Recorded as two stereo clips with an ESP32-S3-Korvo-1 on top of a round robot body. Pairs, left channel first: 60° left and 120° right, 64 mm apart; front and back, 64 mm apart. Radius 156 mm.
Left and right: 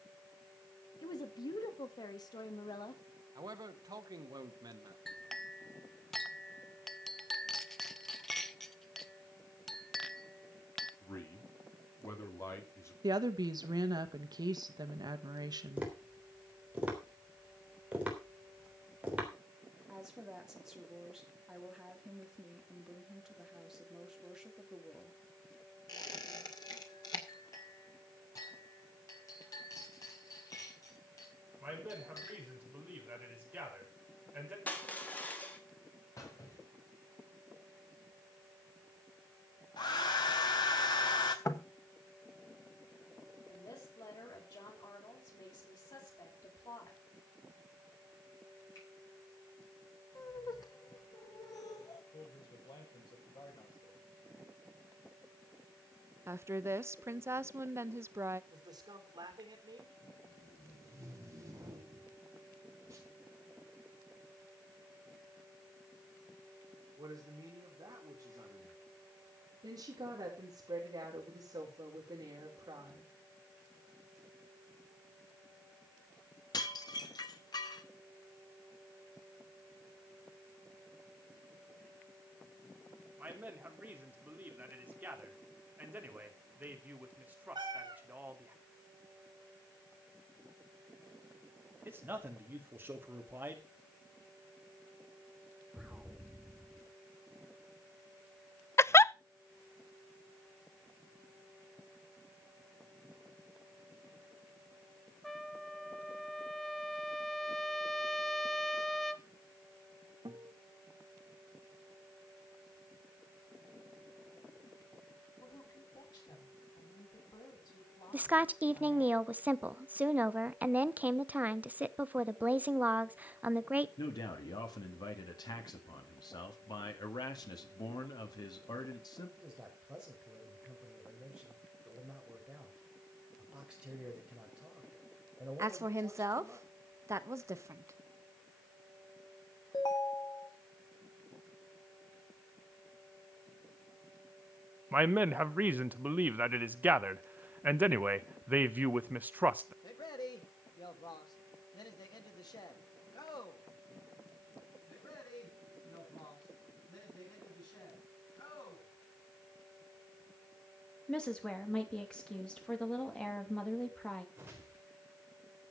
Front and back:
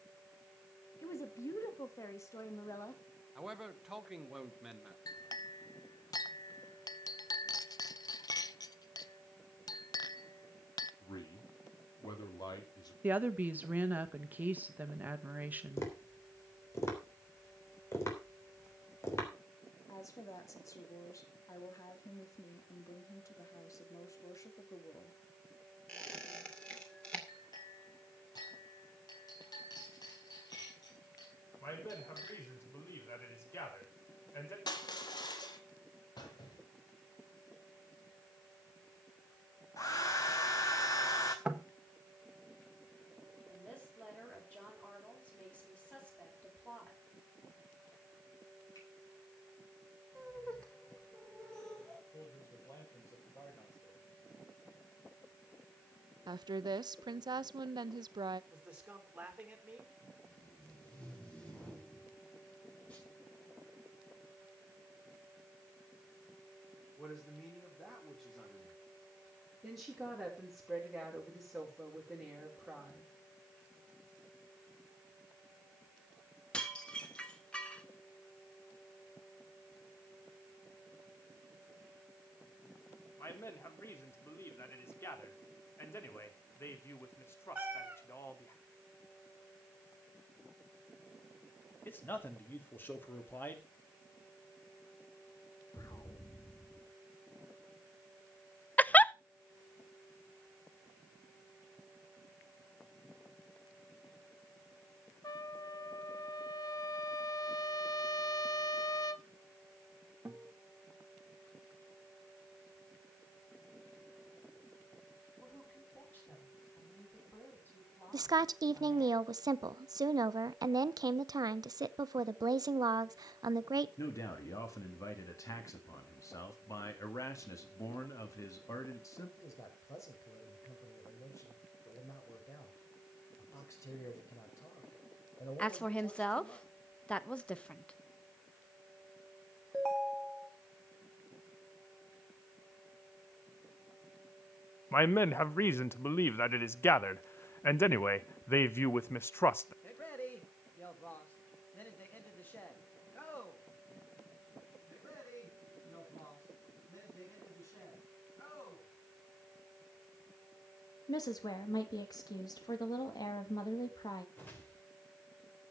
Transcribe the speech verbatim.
It was a beautiful fairy story, Marilla. However, talking won't mend matters. Three, whether light is... The other bees ran up and gazed at them in admiration. As for that, said Sir Bors, I will have him with me and bring him to the house of most worship of the world. My men have reason to believe that it is gathered, and that... And this letter of John Arnold's makes him suspect of plot. After this, Prince Asmund and his bride... Is the skunk laughing at me? What is the meaning of that which is underneath? Then she got up and spread it out over the sofa with an air of pride. My men have reason to believe that it is gathered, and anyway, they view with mistrust that it should all be... It's nothing, the youthful chauffeur replied. The Scotch evening meal was simple, soon over, and then came the time to sit before the blazing logs on the great... No doubt he often invited attacks upon himself by a rashness born of his ardent sympathy. It's not pleasant to live in company of a nation that will not work out. A fox terrier that cannot talk. And a As for himself, that was different. My men have reason to believe that it is gathered, and anyway, they view with mistrust. Get ready, yelled Ross. Then as they entered the shed, go! Get ready, yelled Ross. Then as they entered the shed, go! Missus Ware might be excused for the little air of motherly pride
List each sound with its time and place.
1.0 s a woman speaking: 45° left, 1.8 m
3.4 s a man speaking: 95° right, 1.6 m
5.1 s a clink: 25° right, 0.6 m
11.0 s a man speaking: 15° left, 3 m
13.0 s a woman speaking: 115° right, 1.4 m
15.8 s tapping: 50° right, 3.5 m
19.9 s a woman speaking: 40° right, 2.5 m
25.9 s a squeak: 75° left, 2.5 m
27.3 s a clink: 25° left, 5.5 m
31.6 s a man speaking: 55° right, 6 m
34.7 s crushing: 10° right, 1.7 m
36.2 s a squeak: 15° left, 2.5 m
39.8 s a hair dryer: 45° left, 0.7 m
41.5 s knocking: 100° left, 1.3 m
43.5 s a woman speaking: 75° left, 6 m
48.8 s a finger snap: 30° left, 6.5 m
50.1 s laughter: 75° left, 1.8 m
52.1 s a man speaking: 50° left, 6.5 m
56.3 s a woman speaking: 175° right, 0.7 m
58.5 s a man speaking: 105° right, 3.5 m
60.3 s tape being pulled: 70° right, 4.5 m
67.0 s a man speaking: 80° right, 3.5 m
69.6 s a woman speaking: 90° right, 4.5 m
76.5 s dishes clattering: 75° left, 1.4 m
83.2 s a man speaking: 55° right, 3 m
87.5 s a cat meowing: 115° right, 3 m
91.8 s a man speaking: 60° right, 2.5 m
95.7 s an explosion: 40° right, 2 m
98.8 s a giggle: 50° left, 0.6 m
105.2 s a trumpet: 30° right, 1.0 m
110.2 s a guitar: 110° right, 1.8 m
115.4 s a woman speaking: 65° left, 8 m
118.1 s a woman speaking: 175° left, 0.9 m
124.0 s a man speaking: 40° left, 1.9 m
129.4 s a man speaking: 45° right, 4.5 m
135.6 s a woman speaking: 75° right, 1.0 m
139.7 s a ringtone: 80° left, 2.0 m
144.9 s a man speaking: 55° right, 0.6 m
149.8 s a man speaking: 65° left, 2.5 m
154.9 s a man speaking: 40° left, 9 m
161.1 s a woman speaking: 20° right, 2.5 m
164.3 s a whoosh: 65° right, 5 m